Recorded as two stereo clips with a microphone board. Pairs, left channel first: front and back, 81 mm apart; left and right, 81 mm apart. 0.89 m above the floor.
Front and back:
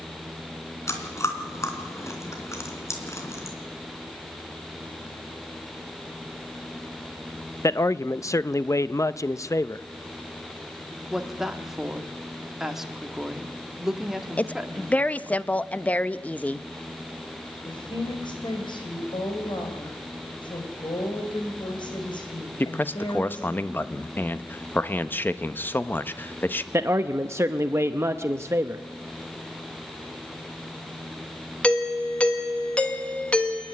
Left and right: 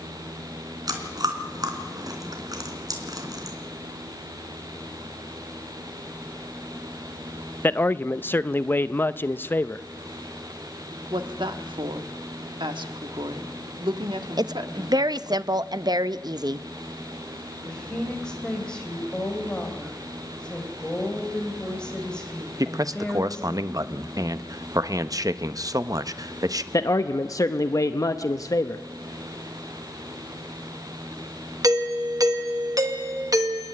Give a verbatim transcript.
That argument certainly weighed much in his favor. What's that for? Asked Gregorian, looking at him. It's very simple and very easy. The phoenix thinks you all are, so golden voices. She pressed the corresponding button, and her hand shaking so much that she... That argument certainly weighed much in his favor.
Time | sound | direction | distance
0.9 | chewing | 50° right | 3 m
7.6 | a man speaking | 35° left | 0.5 m
11.1 | a woman speaking | 95° right | 1.7 m
14.4 | a woman speaking | 70° right | 0.6 m
17.6 | a woman speaking | 10° left | 4.5 m
22.6 | a man speaking | 60° right | 0.8 m
26.7 | a man speaking | 130° left | 0.8 m
31.6 | a doorbell | 70° right | 2 m